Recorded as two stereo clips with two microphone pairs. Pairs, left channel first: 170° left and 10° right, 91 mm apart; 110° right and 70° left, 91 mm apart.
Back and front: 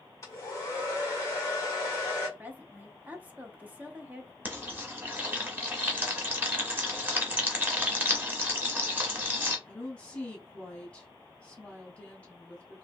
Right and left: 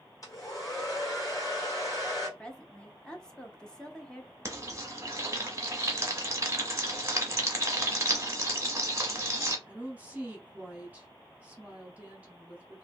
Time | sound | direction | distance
0.2 | a hair dryer | 150° right | 1.8 m
2.4 | a woman speaking | 45° right | 0.7 m
4.5 | frying | 45° left | 1.0 m
9.7 | a woman speaking | 115° left | 1.1 m